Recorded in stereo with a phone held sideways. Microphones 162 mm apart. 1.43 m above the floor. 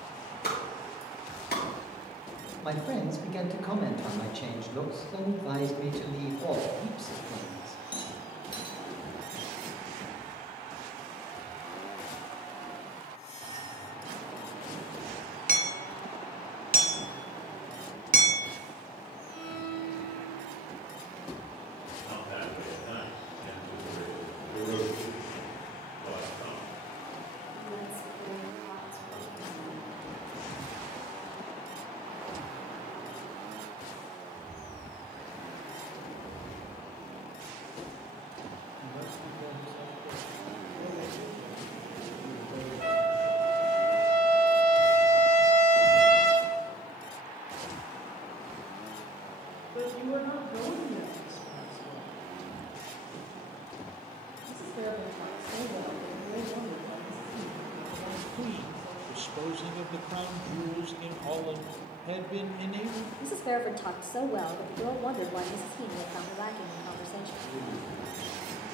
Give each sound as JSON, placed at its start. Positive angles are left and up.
{"t": 0.4, "sound": "a pop", "side_deg": 75, "distance_m": 2.0}
{"t": 2.6, "sound": "a man speaking", "side_deg": 5, "distance_m": 1.9}
{"t": 7.9, "sound": "a rattle", "side_deg": 30, "distance_m": 1.3}
{"t": 13.2, "sound": "a squeak", "side_deg": 40, "distance_m": 2.0}
{"t": 15.5, "sound": "hammering", "side_deg": -60, "distance_m": 1.4}
{"t": 19.3, "sound": "a violin", "side_deg": 80, "distance_m": 1.4}
{"t": 22.0, "sound": "a man speaking", "side_deg": 30, "distance_m": 3.5}
{"t": 27.5, "sound": "a woman speaking", "side_deg": 10, "distance_m": 2.5}
{"t": 34.4, "sound": "footsteps", "side_deg": 20, "distance_m": 1.6}
{"t": 38.8, "sound": "a man speaking", "side_deg": -75, "distance_m": 1.1}
{"t": 42.8, "sound": "a trumpet", "side_deg": 0, "distance_m": 4.0}
{"t": 49.7, "sound": "a woman speaking", "side_deg": 45, "distance_m": 1.6}
{"t": 54.5, "sound": "a woman speaking", "side_deg": -40, "distance_m": 0.9}
{"t": 58.2, "sound": "a man speaking", "side_deg": -40, "distance_m": 0.7}
{"t": 63.2, "sound": "a woman speaking", "side_deg": 30, "distance_m": 0.8}
{"t": 67.4, "sound": "a man speaking", "side_deg": 55, "distance_m": 2.5}